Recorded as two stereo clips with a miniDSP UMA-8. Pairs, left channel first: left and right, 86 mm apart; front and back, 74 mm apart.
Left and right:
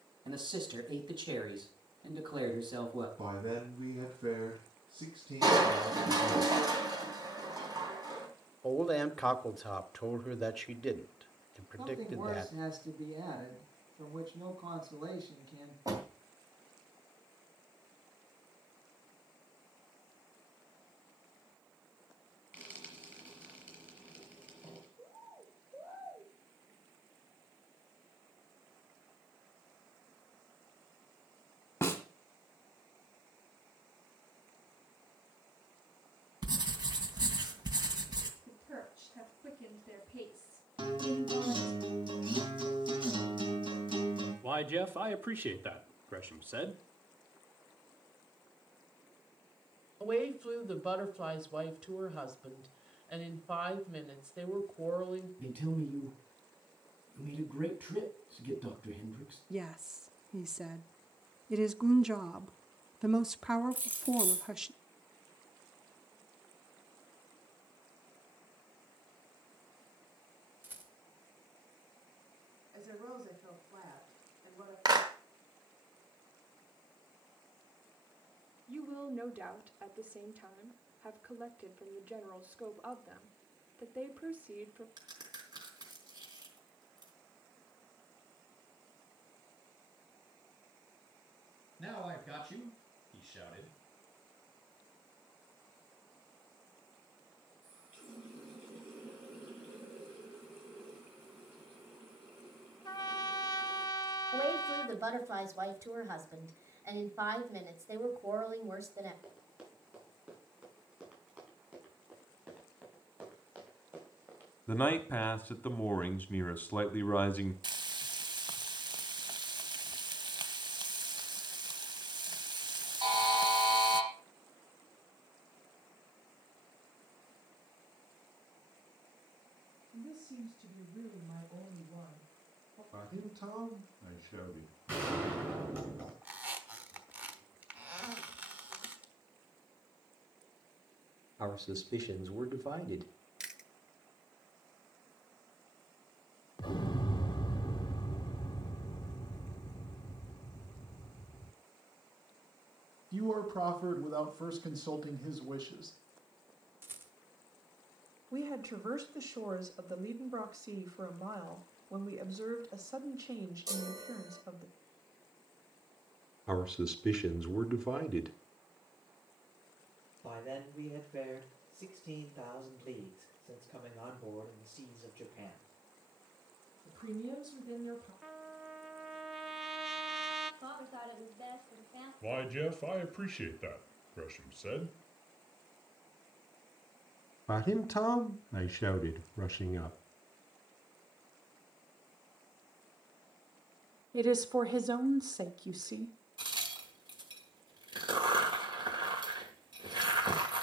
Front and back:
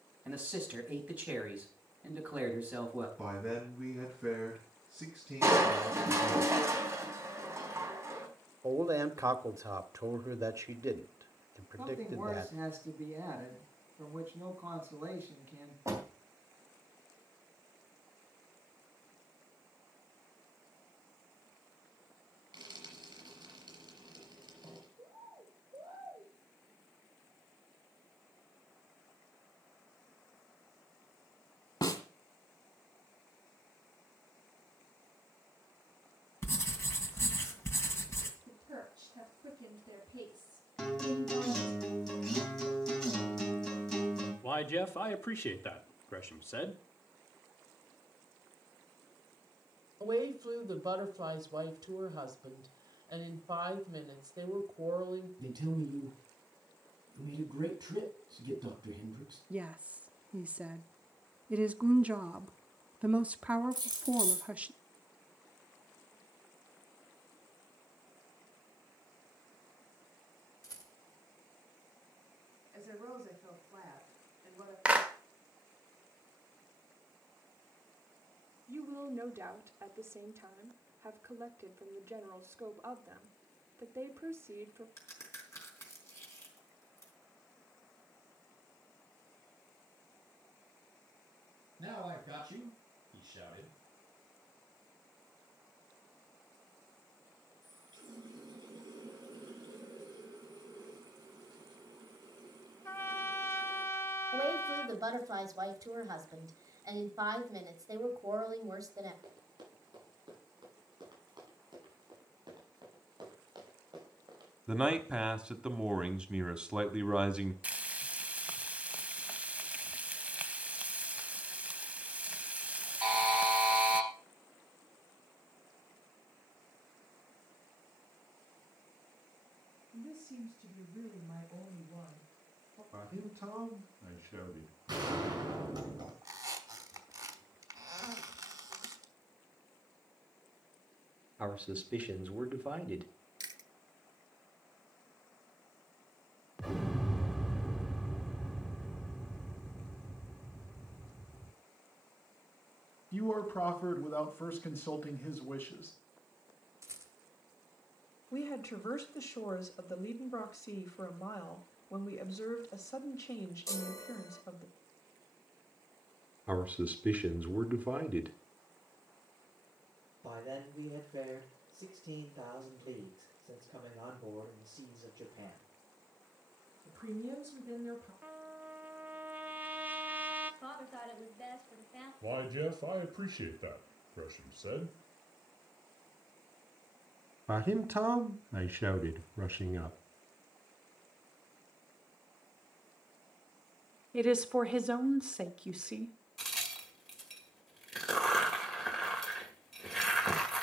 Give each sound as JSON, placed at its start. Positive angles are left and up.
{"t": 0.2, "sound": "a man speaking", "azimuth_deg": -110, "distance_m": 4.0}
{"t": 3.2, "sound": "a man speaking", "azimuth_deg": -105, "distance_m": 5.0}
{"t": 5.4, "sound": "crushing", "azimuth_deg": -125, "distance_m": 3.0}
{"t": 8.6, "sound": "a man speaking", "azimuth_deg": 180, "distance_m": 1.2}
{"t": 11.8, "sound": "a man speaking", "azimuth_deg": -115, "distance_m": 4.0}
{"t": 15.8, "sound": "a door slam", "azimuth_deg": -130, "distance_m": 3.5}
{"t": 22.5, "sound": "frying", "azimuth_deg": -160, "distance_m": 4.5}
{"t": 25.0, "sound": "a bird", "azimuth_deg": -150, "distance_m": 4.0}
{"t": 31.8, "sound": "a snare drum", "azimuth_deg": 30, "distance_m": 1.7}
{"t": 36.4, "sound": "writing", "azimuth_deg": -55, "distance_m": 2.0}
{"t": 38.5, "sound": "a woman speaking", "azimuth_deg": -155, "distance_m": 9.0}
{"t": 40.8, "sound": "a guitar", "azimuth_deg": -80, "distance_m": 3.5}
{"t": 44.4, "sound": "a man speaking", "azimuth_deg": -35, "distance_m": 1.3}
{"t": 50.0, "sound": "a woman speaking", "azimuth_deg": -170, "distance_m": 1.9}
{"t": 55.4, "sound": "a man speaking", "azimuth_deg": -160, "distance_m": 5.0}
{"t": 59.5, "sound": "a woman speaking", "azimuth_deg": -160, "distance_m": 0.6}
{"t": 63.7, "sound": "keys jangling", "azimuth_deg": -155, "distance_m": 3.5}
{"t": 70.6, "sound": "a rattle", "azimuth_deg": -30, "distance_m": 2.0}
{"t": 72.7, "sound": "a woman speaking", "azimuth_deg": -125, "distance_m": 4.0}
{"t": 74.8, "sound": "a clap", "azimuth_deg": -110, "distance_m": 1.7}
{"t": 78.7, "sound": "a woman speaking", "azimuth_deg": -150, "distance_m": 1.5}
{"t": 85.0, "sound": "a crack", "azimuth_deg": -55, "distance_m": 3.5}
{"t": 91.8, "sound": "a man speaking", "azimuth_deg": -170, "distance_m": 4.5}
{"t": 97.6, "sound": "a running tap", "azimuth_deg": -160, "distance_m": 7.5}
{"t": 102.8, "sound": "a trumpet", "azimuth_deg": 50, "distance_m": 0.8}
{"t": 104.3, "sound": "a woman speaking", "azimuth_deg": -145, "distance_m": 2.5}
{"t": 109.2, "sound": "running footsteps", "azimuth_deg": -165, "distance_m": 9.0}
{"t": 114.7, "sound": "a man speaking", "azimuth_deg": 125, "distance_m": 1.1}
{"t": 117.6, "sound": "frying", "azimuth_deg": -110, "distance_m": 0.6}
{"t": 123.0, "sound": "a buzzer", "azimuth_deg": -100, "distance_m": 3.5}
{"t": 129.9, "sound": "a woman speaking", "azimuth_deg": -120, "distance_m": 3.0}
{"t": 132.9, "sound": "a man speaking", "azimuth_deg": -125, "distance_m": 3.5}
{"t": 134.9, "sound": "a gunshot", "azimuth_deg": -155, "distance_m": 6.0}
{"t": 136.2, "sound": "a squeak", "azimuth_deg": -155, "distance_m": 1.2}
{"t": 141.4, "sound": "a man speaking", "azimuth_deg": -110, "distance_m": 1.8}
{"t": 143.4, "sound": "chewing", "azimuth_deg": -170, "distance_m": 1.0}
{"t": 146.6, "sound": "an explosion", "azimuth_deg": 90, "distance_m": 0.5}
{"t": 153.1, "sound": "a man speaking", "azimuth_deg": -60, "distance_m": 3.0}
{"t": 156.8, "sound": "a rattle", "azimuth_deg": -145, "distance_m": 1.5}
{"t": 158.3, "sound": "a woman speaking", "azimuth_deg": -45, "distance_m": 2.5}
{"t": 163.7, "sound": "a chime", "azimuth_deg": -45, "distance_m": 0.7}
{"t": 166.5, "sound": "a man speaking", "azimuth_deg": -155, "distance_m": 1.3}
{"t": 170.2, "sound": "a man speaking", "azimuth_deg": -145, "distance_m": 9.5}
{"t": 176.8, "sound": "a woman speaking", "azimuth_deg": -120, "distance_m": 7.0}
{"t": 178.2, "sound": "a trumpet", "azimuth_deg": -170, "distance_m": 0.7}
{"t": 180.6, "sound": "a woman speaking", "azimuth_deg": -90, "distance_m": 2.5}
{"t": 182.2, "sound": "a man speaking", "azimuth_deg": 180, "distance_m": 2.5}
{"t": 187.5, "sound": "a man speaking", "azimuth_deg": 145, "distance_m": 0.9}
{"t": 194.1, "sound": "a woman speaking", "azimuth_deg": -105, "distance_m": 1.2}
{"t": 196.4, "sound": "a crack", "azimuth_deg": -85, "distance_m": 2.0}